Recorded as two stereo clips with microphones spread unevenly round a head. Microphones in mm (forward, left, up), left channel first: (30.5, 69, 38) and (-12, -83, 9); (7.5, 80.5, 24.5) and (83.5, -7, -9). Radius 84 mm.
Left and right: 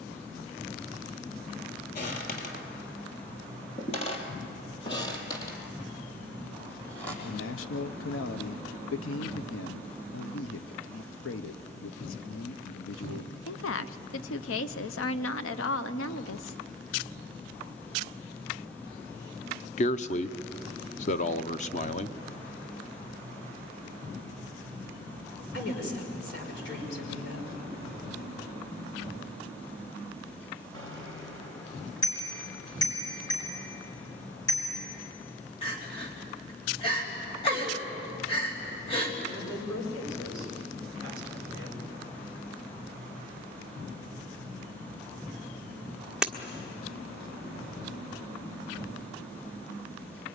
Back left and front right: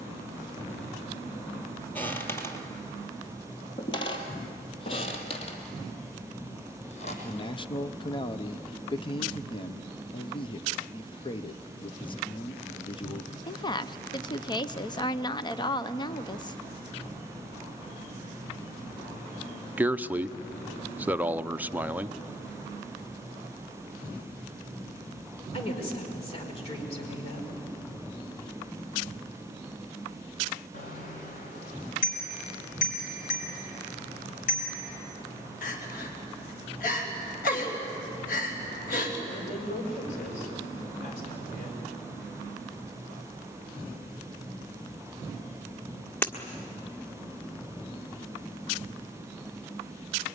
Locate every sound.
1.9 s footsteps: 70° left, 2.5 m; by 7.1 s 150° left, 4.5 m
7.2 s a man speaking: 80° left, 0.9 m
13.5 s a woman speaking: 75° left, 0.9 m
19.8 s a man speaking: 30° left, 0.7 m
25.5 s a woman speaking: 100° left, 5 m
30.7 s a bicycle bell: 140° left, 6 m
35.6 s crying: 135° left, 3.5 m
39.3 s a woman speaking: 145° left, 7 m
46.2 s breaking glass: 155° left, 1.3 m